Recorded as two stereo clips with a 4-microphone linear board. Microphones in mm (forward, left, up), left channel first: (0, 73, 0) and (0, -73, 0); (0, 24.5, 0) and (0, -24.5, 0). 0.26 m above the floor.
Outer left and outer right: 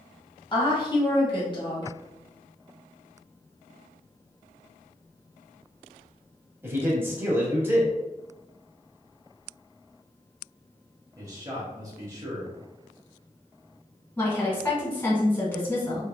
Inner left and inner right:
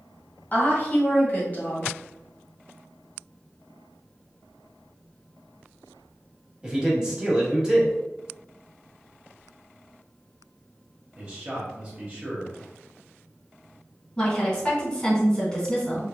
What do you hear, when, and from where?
0.5 s a woman speaking: 35° left (ahead or behind), 1.3 m
6.6 s a man speaking: 15° right (ahead or behind), 1.4 m
11.2 s a man speaking: 25° right (ahead or behind), 1.0 m
14.2 s a woman speaking: 15° left (ahead or behind), 1.9 m